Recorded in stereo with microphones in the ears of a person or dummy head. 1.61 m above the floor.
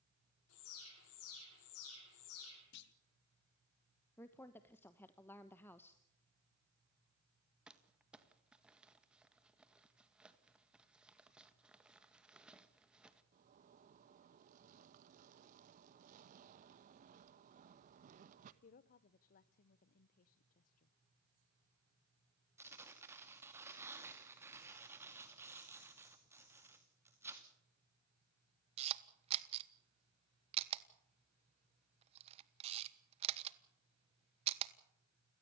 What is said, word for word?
The report of the pistol had alarmed the house. Fyodor Pavlovich left him with an impatient gesture.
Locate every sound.
0.5 s an alarm: 85° left, 7.5 m
2.7 s a clunk: 60° left (ahead or behind), 1.4 m
4.2 s a woman speaking: 10° left (ahead or behind), 1.1 m
7.7 s crumpling: 5° right (ahead or behind), 1.7 m
13.3 s a zipper: 40° right (ahead or behind), 1.1 m
18.6 s a woman speaking: 45° left (ahead or behind), 0.7 m
22.6 s tearing paper: 15° right (ahead or behind), 2.5 m
28.8 s a camera shutter: 35° right (ahead or behind), 1.2 m